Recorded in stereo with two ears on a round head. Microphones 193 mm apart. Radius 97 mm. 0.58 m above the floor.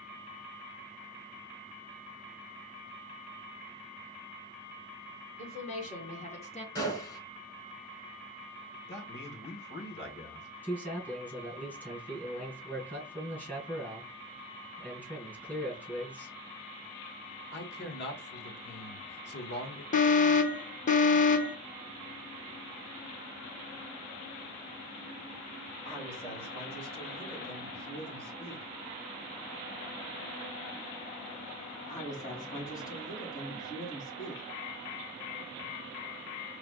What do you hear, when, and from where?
5.4 s a woman speaking: 35° left (ahead or behind), 2.5 m; by 6.7 s 30° left (ahead or behind), 1.3 m
6.8 s a gunshot: 15° left (ahead or behind), 3 m
8.9 s a man speaking: 55° left (ahead or behind), 2.0 m
10.6 s a man speaking: 10° left (ahead or behind), 3 m
17.5 s a man speaking: 55° left (ahead or behind), 1.2 m
19.9 s an alarm: 40° left (ahead or behind), 1.0 m
25.9 s a woman speaking: 25° left (ahead or behind), 3.5 m
31.9 s a woman speaking: 40° left (ahead or behind), 3.5 m